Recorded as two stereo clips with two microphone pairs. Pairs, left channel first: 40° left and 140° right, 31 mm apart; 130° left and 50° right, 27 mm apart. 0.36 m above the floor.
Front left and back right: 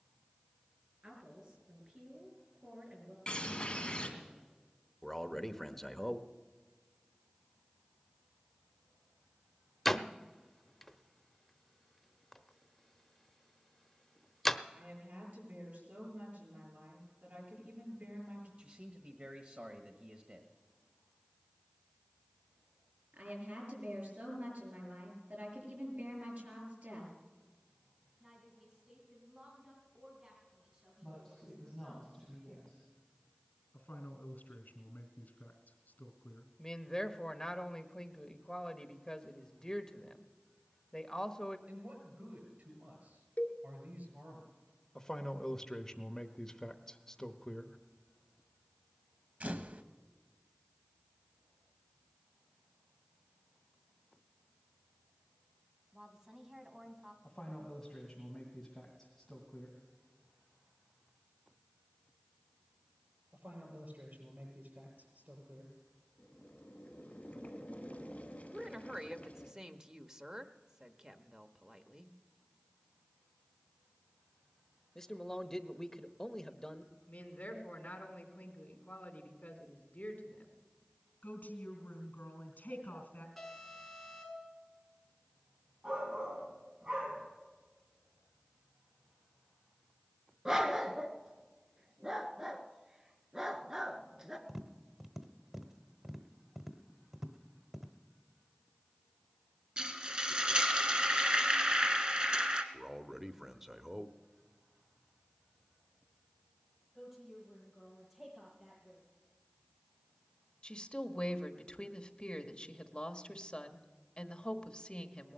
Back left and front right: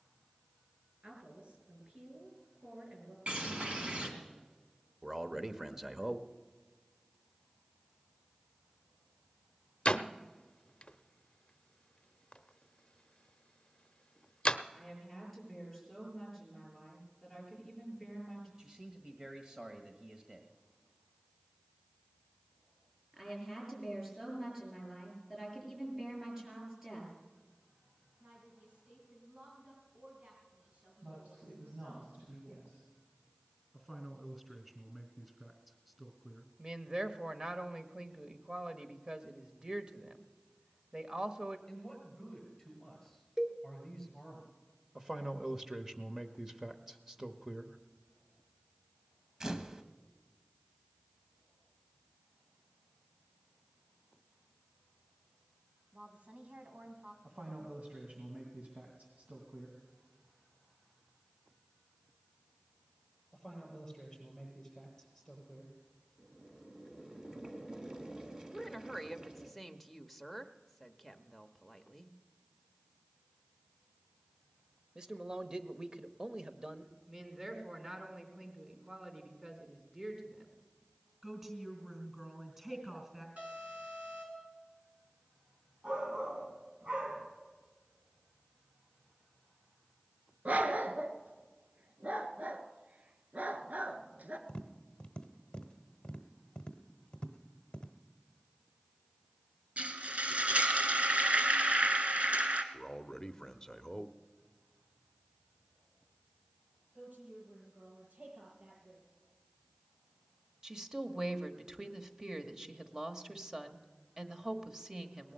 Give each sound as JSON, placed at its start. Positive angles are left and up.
{"t": 1.0, "sound": "a woman speaking", "azimuth_deg": -95, "distance_m": 6.0}
{"t": 3.3, "sound": "a bird", "azimuth_deg": -20, "distance_m": 3.0}
{"t": 5.0, "sound": "a man speaking", "azimuth_deg": -20, "distance_m": 0.9}
{"t": 9.8, "sound": "a door slam", "azimuth_deg": 110, "distance_m": 0.7}
{"t": 14.7, "sound": "a woman speaking", "azimuth_deg": -135, "distance_m": 7.5}
{"t": 18.6, "sound": "a man speaking", "azimuth_deg": -110, "distance_m": 1.3}
{"t": 23.1, "sound": "a woman speaking", "azimuth_deg": -130, "distance_m": 6.5}
{"t": 28.2, "sound": "a woman speaking", "azimuth_deg": -80, "distance_m": 3.5}
{"t": 31.0, "sound": "a woman speaking", "azimuth_deg": -50, "distance_m": 9.5}
{"t": 33.7, "sound": "a man speaking", "azimuth_deg": 30, "distance_m": 3.0}
{"t": 36.6, "sound": "a man speaking", "azimuth_deg": -20, "distance_m": 1.2}
{"t": 41.7, "sound": "a man speaking", "azimuth_deg": -150, "distance_m": 7.0}
{"t": 43.4, "sound": "a cowbell", "azimuth_deg": 15, "distance_m": 1.6}
{"t": 45.0, "sound": "a man speaking", "azimuth_deg": -10, "distance_m": 0.9}
{"t": 49.4, "sound": "a camera shutter", "azimuth_deg": -120, "distance_m": 1.0}
{"t": 55.9, "sound": "a woman speaking", "azimuth_deg": -75, "distance_m": 2.5}
{"t": 57.2, "sound": "a man speaking", "azimuth_deg": -40, "distance_m": 2.5}
{"t": 63.3, "sound": "a man speaking", "azimuth_deg": -145, "distance_m": 7.0}
{"t": 66.2, "sound": "boiling", "azimuth_deg": 5, "distance_m": 1.6}
{"t": 68.5, "sound": "a woman speaking", "azimuth_deg": -145, "distance_m": 0.9}
{"t": 75.0, "sound": "a man speaking", "azimuth_deg": -25, "distance_m": 1.1}
{"t": 77.1, "sound": "a man speaking", "azimuth_deg": 10, "distance_m": 3.5}
{"t": 81.2, "sound": "a woman speaking", "azimuth_deg": 25, "distance_m": 4.0}
{"t": 83.4, "sound": "an alarm", "azimuth_deg": -50, "distance_m": 6.5}
{"t": 85.8, "sound": "a shout", "azimuth_deg": -90, "distance_m": 3.5}
{"t": 90.5, "sound": "a dog barking", "azimuth_deg": -70, "distance_m": 1.2}
{"t": 94.5, "sound": "tapping", "azimuth_deg": 150, "distance_m": 1.2}
{"t": 99.8, "sound": "frying", "azimuth_deg": -85, "distance_m": 1.3}
{"t": 102.7, "sound": "a man speaking", "azimuth_deg": 150, "distance_m": 0.8}
{"t": 106.9, "sound": "a woman speaking", "azimuth_deg": -65, "distance_m": 9.5}
{"t": 110.6, "sound": "a woman speaking", "azimuth_deg": 0, "distance_m": 1.3}